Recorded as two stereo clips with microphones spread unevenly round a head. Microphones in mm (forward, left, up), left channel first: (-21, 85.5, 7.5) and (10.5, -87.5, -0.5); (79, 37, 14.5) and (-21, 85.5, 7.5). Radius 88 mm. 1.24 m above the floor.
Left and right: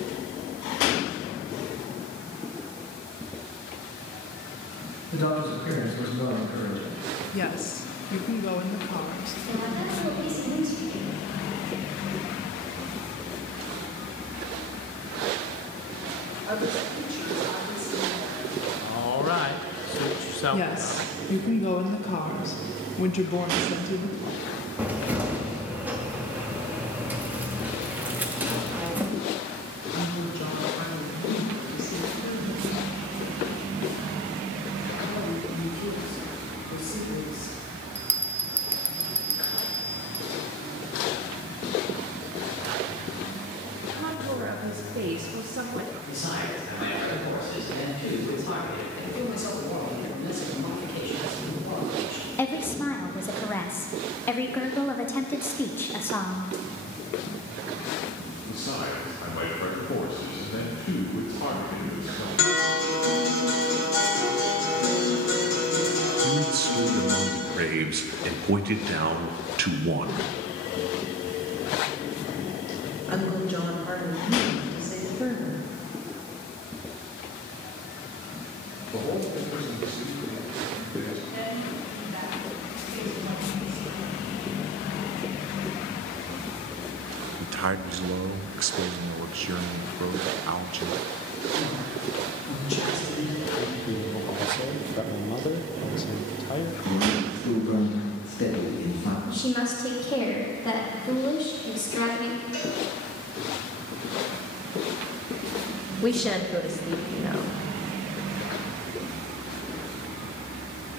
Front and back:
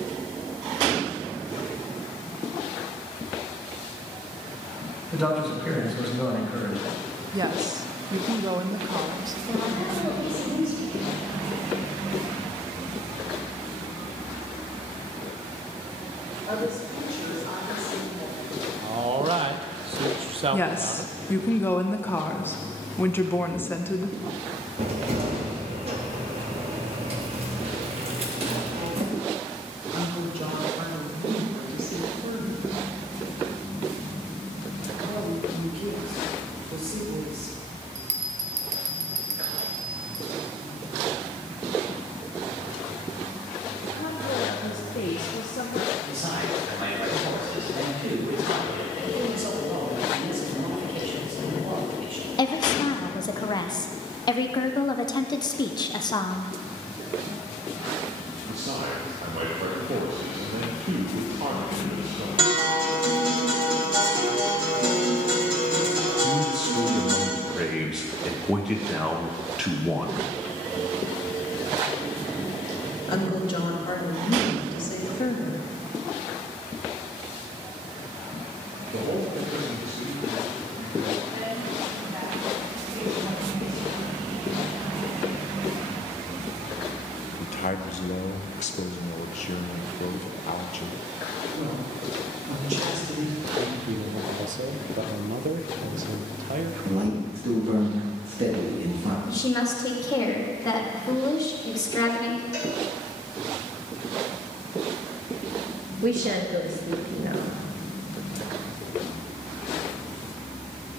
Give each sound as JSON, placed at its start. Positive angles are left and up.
{"t": 5.1, "sound": "a man speaking", "azimuth_deg": 65, "distance_m": 3.5}
{"t": 7.3, "sound": "a woman speaking", "azimuth_deg": 115, "distance_m": 0.6}
{"t": 9.5, "sound": "a woman speaking", "azimuth_deg": -140, "distance_m": 5.0}
{"t": 16.4, "sound": "a woman speaking", "azimuth_deg": -145, "distance_m": 2.5}
{"t": 18.8, "sound": "a man speaking", "azimuth_deg": 115, "distance_m": 0.6}
{"t": 20.5, "sound": "a woman speaking", "azimuth_deg": 45, "distance_m": 0.9}
{"t": 24.8, "sound": "a cupboard door", "azimuth_deg": -160, "distance_m": 0.9}
{"t": 29.9, "sound": "a woman speaking", "azimuth_deg": 125, "distance_m": 3.5}
{"t": 34.9, "sound": "a man speaking", "azimuth_deg": 120, "distance_m": 4.0}
{"t": 38.0, "sound": "a bell", "azimuth_deg": -160, "distance_m": 0.8}
{"t": 43.8, "sound": "a woman speaking", "azimuth_deg": -50, "distance_m": 0.8}
{"t": 46.1, "sound": "a man speaking", "azimuth_deg": 125, "distance_m": 3.5}
{"t": 49.0, "sound": "a man speaking", "azimuth_deg": 120, "distance_m": 4.5}
{"t": 52.4, "sound": "a woman speaking", "azimuth_deg": 20, "distance_m": 0.7}
{"t": 58.5, "sound": "a man speaking", "azimuth_deg": 130, "distance_m": 1.3}
{"t": 62.4, "sound": "a guitar", "azimuth_deg": 110, "distance_m": 4.5}
{"t": 66.2, "sound": "a man speaking", "azimuth_deg": -120, "distance_m": 0.8}
{"t": 73.1, "sound": "a woman speaking", "azimuth_deg": 15, "distance_m": 2.5}
{"t": 78.9, "sound": "a man speaking", "azimuth_deg": 180, "distance_m": 2.0}
{"t": 81.3, "sound": "a woman speaking", "azimuth_deg": -135, "distance_m": 4.0}
{"t": 87.4, "sound": "a man speaking", "azimuth_deg": -70, "distance_m": 0.5}
{"t": 91.5, "sound": "a man speaking", "azimuth_deg": 155, "distance_m": 3.0}
{"t": 93.9, "sound": "a man speaking", "azimuth_deg": 165, "distance_m": 0.6}
{"t": 96.8, "sound": "a man speaking", "azimuth_deg": 125, "distance_m": 1.9}
{"t": 99.3, "sound": "a woman speaking", "azimuth_deg": 30, "distance_m": 2.0}
{"t": 102.5, "sound": "a cowbell", "azimuth_deg": 90, "distance_m": 5.0}
{"t": 106.0, "sound": "a woman speaking", "azimuth_deg": -175, "distance_m": 1.2}